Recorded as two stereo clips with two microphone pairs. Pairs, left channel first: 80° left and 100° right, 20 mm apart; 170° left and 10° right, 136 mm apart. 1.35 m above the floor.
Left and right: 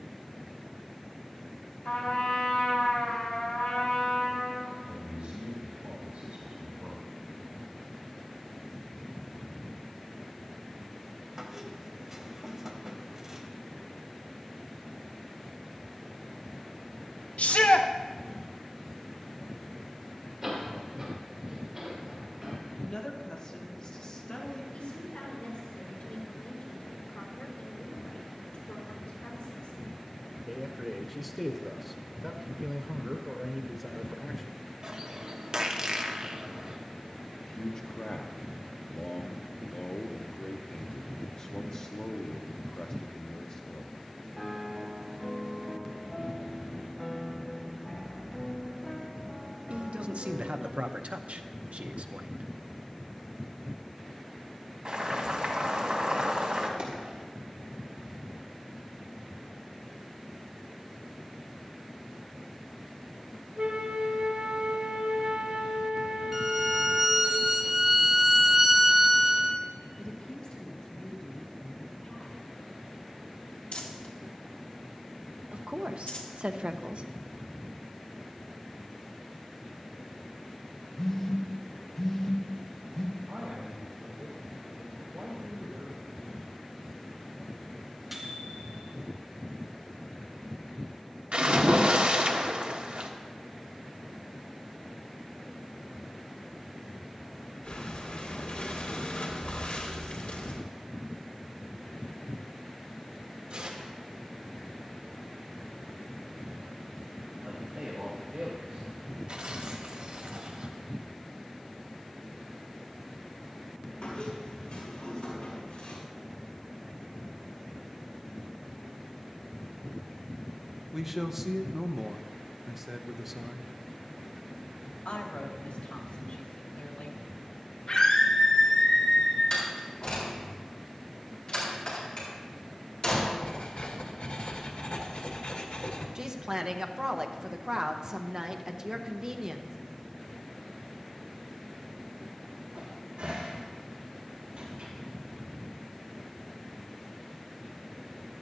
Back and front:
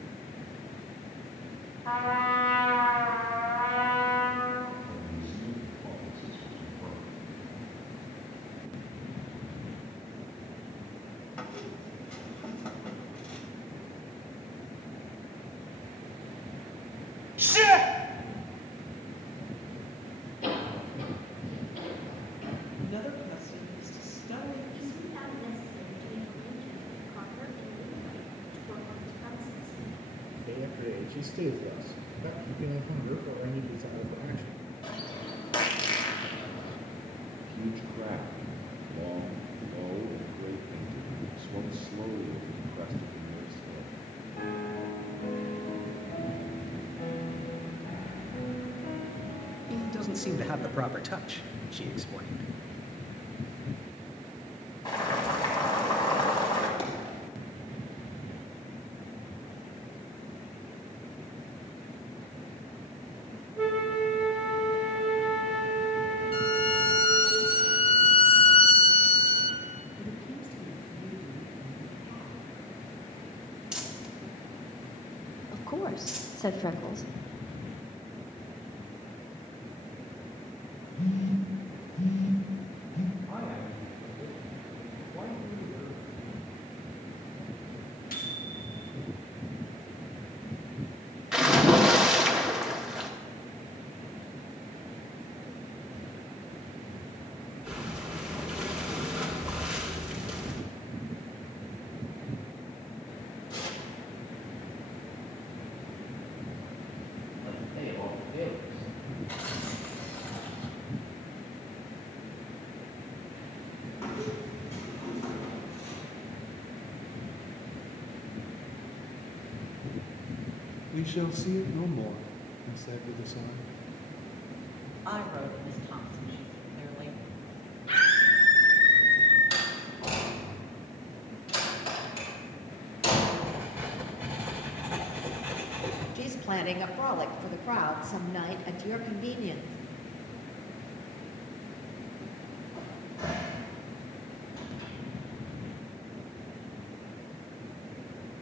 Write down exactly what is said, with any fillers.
本机哦，是小型化。是。Another question is to study. Is it found necessary to include copper and graphite to work on this process? A after H is stays thus. Not keeping life hunger or any desire for action. Huge craft, long, low, and great painted, swung slowly over the crest of the nearest hill. He doesn't seem to have the proper touch, she explained. Of course, said Freckles. I haven't even noticed. It's quite weird. Like to pay off the failures. We shall see it no more, I said with a sigh. I wrote, Miss Thompson, she said clearly. She's planning a frolic for the crowd some night at your convenience.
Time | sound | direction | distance
1.9 | a trumpet | 105° left | 4.5 m
4.9 | a man speaking | 115° right | 4.5 m
11.4 | a squeak | 125° right | 1.2 m
17.4 | a shout | 65° left | 0.7 m
20.4 | a door slam | 175° right | 4.5 m
22.8 | a woman speaking | 125° left | 1.5 m
24.7 | a woman speaking | 90° left | 5 m
30.5 | a man speaking | 10° right | 0.7 m
34.8 | a bird | 145° right | 1.1 m
37.4 | a man speaking | 40° left | 0.6 m
44.4 | a piano | 155° left | 1.2 m
49.7 | a man speaking | 95° right | 0.7 m
54.9 | boiling | 135° right | 2 m
56.8 | a dropped coin | 140° right | 3 m
63.6 | a flute | 90° right | 0.9 m
66.3 | a violin | 175° right | 0.7 m
70.0 | a woman speaking | 115° left | 1.6 m
73.7 | crumpling | 75° left | 1.6 m
75.5 | a woman speaking | 130° right | 0.6 m
81.0 | a phone buzzing | 135° left | 1.4 m
83.2 | a man speaking | 115° right | 4.5 m
88.1 | a microwave | 175° left | 1.9 m
91.3 | a splash | 95° right | 1.1 m
97.6 | breathing | 75° left | 2 m
103.5 | tearing paper | 135° right | 1.8 m
107.4 | a man speaking | 160° right | 1.7 m
109.3 | tearing paper | 115° right | 1.8 m
114.0 | a squeak | 100° left | 5.5 m
120.9 | a man speaking | straight behind | 0.7 m
125.0 | a woman speaking | 65° left | 2 m
127.9 | a scream | 125° left | 3.5 m
129.5 | a door slam | 120° left | 4 m
133.4 | writing | 65° left | 1.8 m
136.2 | a woman speaking | 165° right | 0.9 m
142.8 | a cupboard door | 130° right | 4.5 m